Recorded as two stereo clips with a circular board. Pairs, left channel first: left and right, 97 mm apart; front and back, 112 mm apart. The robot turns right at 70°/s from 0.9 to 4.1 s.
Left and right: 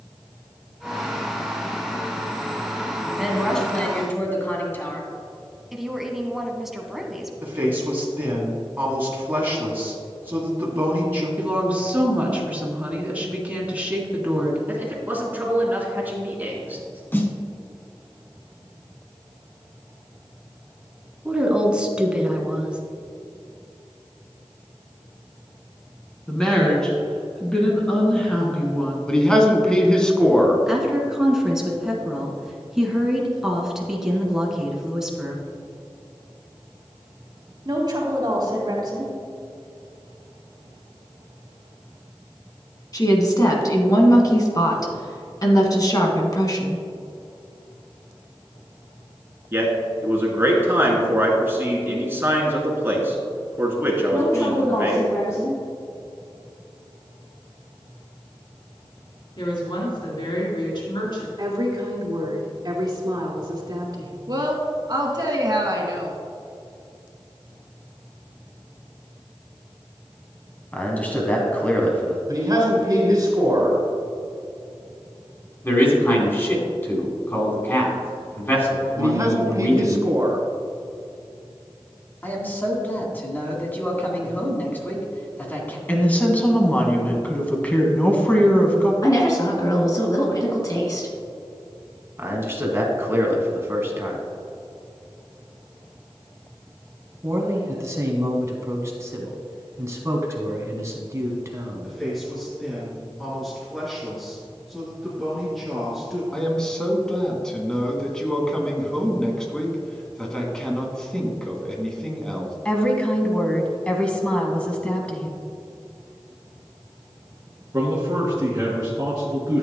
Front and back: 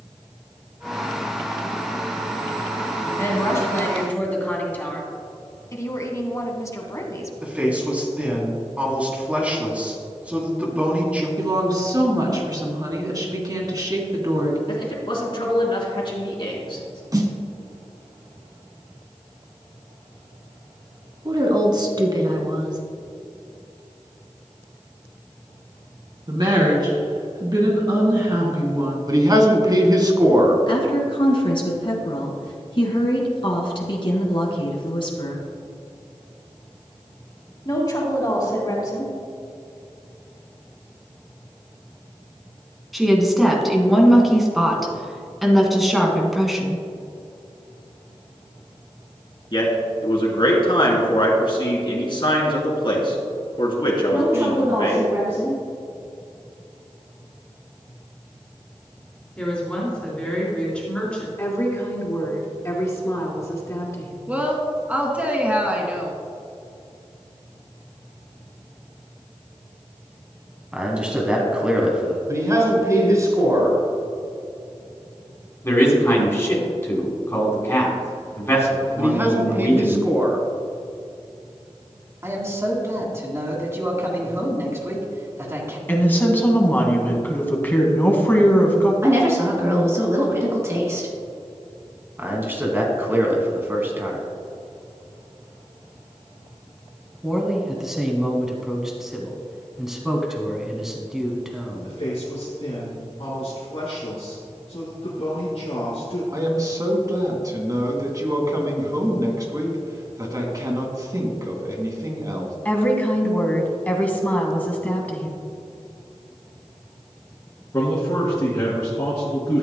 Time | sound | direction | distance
3.1 | a woman speaking | 20° right | 1.6 m
5.7 | a woman speaking | 5° right | 1.1 m
7.4 | a man speaking | 120° right | 1.7 m
11.4 | a woman speaking | 155° right | 1.9 m
14.7 | a man speaking | 25° right | 2 m
17.1 | a snare drum | 145° left | 1.0 m
21.2 | a woman speaking | 165° right | 1.4 m
26.3 | a woman speaking | 170° left | 1.5 m
29.1 | a man speaking | 165° left | 1.3 m
30.7 | a woman speaking | 5° right | 1.6 m
37.6 | a woman speaking | 50° right | 3 m
42.9 | a woman speaking | 90° left | 1.5 m
49.5 | a man speaking | 30° right | 2 m
54.1 | a woman speaking | 130° left | 1.6 m
59.4 | a woman speaking | 80° left | 2.5 m
61.4 | a woman speaking | 55° right | 2.5 m
64.3 | a woman speaking | 105° right | 1.8 m
70.7 | a man speaking | 120° left | 1.0 m
72.3 | a man speaking | 130° right | 2.5 m
75.6 | a man speaking | 45° left | 2.0 m
79.0 | a man speaking | 120° right | 1.3 m
82.2 | a man speaking | 140° left | 1.8 m
85.9 | a woman speaking | 45° left | 1.3 m
89.0 | a woman speaking | 125° left | 2.0 m
92.2 | a man speaking | 130° right | 1.5 m
97.2 | a man speaking | 95° right | 1.2 m
101.8 | a man speaking | 5° left | 2 m
106.3 | a man speaking | 165° left | 1.6 m
112.7 | a woman speaking | 40° left | 1.2 m
117.7 | a man speaking | 45° right | 2.0 m